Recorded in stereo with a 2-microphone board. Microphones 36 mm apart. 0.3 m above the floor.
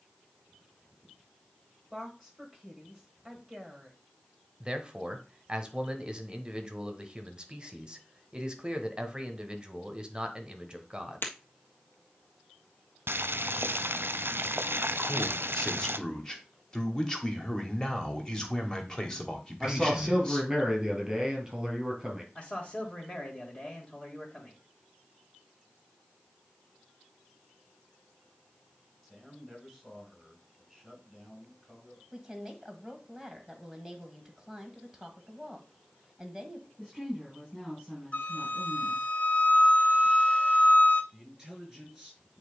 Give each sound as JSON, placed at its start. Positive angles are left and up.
{"t": 1.9, "sound": "a woman speaking", "side_deg": -5, "distance_m": 1.5}
{"t": 4.6, "sound": "a man speaking", "side_deg": -25, "distance_m": 1.1}
{"t": 11.2, "sound": "breaking glass", "side_deg": 65, "distance_m": 1.5}
{"t": 13.1, "sound": "boiling", "side_deg": -85, "distance_m": 0.5}
{"t": 15.0, "sound": "a man speaking", "side_deg": 15, "distance_m": 1.3}
{"t": 19.6, "sound": "a man speaking", "side_deg": -15, "distance_m": 3.0}
{"t": 22.4, "sound": "a man speaking", "side_deg": 25, "distance_m": 1.6}
{"t": 29.0, "sound": "a man speaking", "side_deg": 0, "distance_m": 3.0}
{"t": 32.1, "sound": "a woman speaking", "side_deg": -5, "distance_m": 1.5}
{"t": 36.8, "sound": "a woman speaking", "side_deg": -5, "distance_m": 3.5}
{"t": 38.1, "sound": "a flute", "side_deg": 45, "distance_m": 0.8}
{"t": 41.1, "sound": "a man speaking", "side_deg": -10, "distance_m": 4.5}